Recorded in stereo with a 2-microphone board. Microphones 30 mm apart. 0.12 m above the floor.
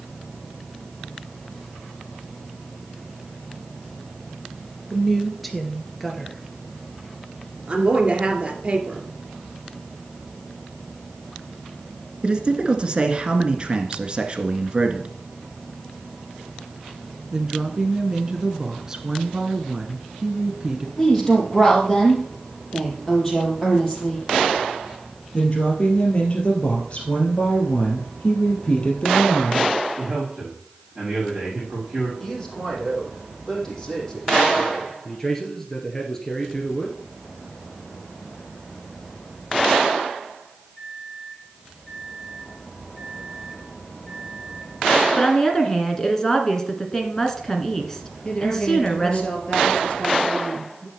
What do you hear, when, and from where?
4.9 s a woman speaking: centre (ahead or behind), 1.6 m
7.7 s a woman speaking: 30° right (ahead or behind), 2.5 m
12.2 s a man speaking: 30° right (ahead or behind), 1.5 m
17.3 s a woman speaking: 20° right (ahead or behind), 1.2 m
21.0 s a woman speaking: 15° left (ahead or behind), 4 m
25.3 s a woman speaking: 35° left (ahead or behind), 2.5 m
30.0 s a man speaking: centre (ahead or behind), 6 m
32.2 s a man speaking: 15° left (ahead or behind), 5 m
35.0 s a man speaking: 15° left (ahead or behind), 1.7 m
40.8 s a microwave: 5° left (ahead or behind), 3.5 m
45.2 s a woman speaking: 15° left (ahead or behind), 1.7 m
48.2 s a woman speaking: 30° left (ahead or behind), 2 m